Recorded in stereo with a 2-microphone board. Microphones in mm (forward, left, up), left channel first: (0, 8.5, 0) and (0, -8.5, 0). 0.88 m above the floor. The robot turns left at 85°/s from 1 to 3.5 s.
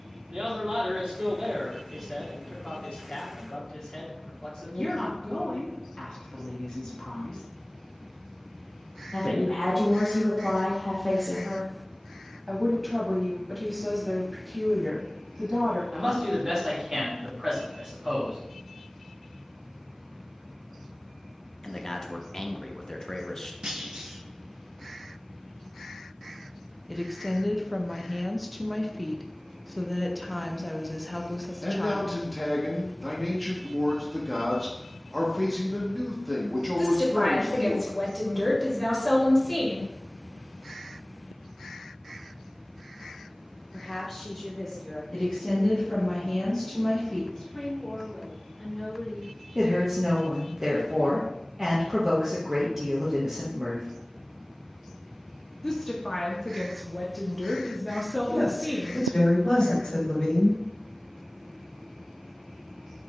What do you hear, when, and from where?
0.3 s a man speaking: 105° right, 1.6 m; by 5.0 s 45° left, 1.6 m
4.7 s a woman speaking: 70° left (ahead or behind), 1.8 m
9.1 s a woman speaking: 55° left (ahead or behind), 1.1 m
12.5 s a woman speaking: 15° right (ahead or behind), 1.1 m
15.9 s a man speaking: 30° right (ahead or behind), 1.8 m
21.6 s a man speaking: 40° left (ahead or behind), 0.7 m
23.6 s a clunk: 50° right (ahead or behind), 0.8 m
26.9 s a woman speaking: 5° left (ahead or behind), 0.5 m
31.6 s a man speaking: 40° left (ahead or behind), 0.7 m
36.8 s a woman speaking: 55° left (ahead or behind), 1.7 m
43.7 s a woman speaking: 20° left (ahead or behind), 0.7 m
45.1 s a woman speaking: 35° left (ahead or behind), 1.2 m
47.3 s a woman speaking: 30° left (ahead or behind), 1.1 m
49.5 s a woman speaking: 25° right (ahead or behind), 0.8 m
55.6 s a woman speaking: 30° left (ahead or behind), 0.6 m
58.3 s a woman speaking: 55° left (ahead or behind), 2 m